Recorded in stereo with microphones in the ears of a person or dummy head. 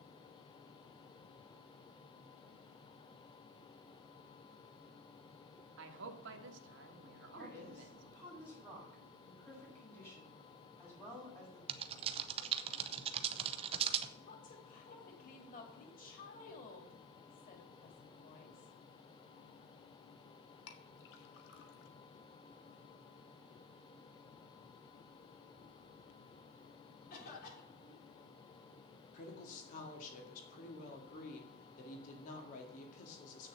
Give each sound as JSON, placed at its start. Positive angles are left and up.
{"t": 5.8, "sound": "a man speaking", "side_deg": -70, "distance_m": 1.8}
{"t": 7.3, "sound": "a woman speaking", "side_deg": 10, "distance_m": 6.5}
{"t": 11.7, "sound": "typing on a keyboard", "side_deg": -35, "distance_m": 0.7}
{"t": 14.2, "sound": "a woman speaking", "side_deg": 45, "distance_m": 2.5}
{"t": 20.7, "sound": "a clink", "side_deg": 70, "distance_m": 1.4}
{"t": 27.1, "sound": "a cough", "side_deg": 50, "distance_m": 3.5}
{"t": 29.1, "sound": "a woman speaking", "side_deg": 45, "distance_m": 1.8}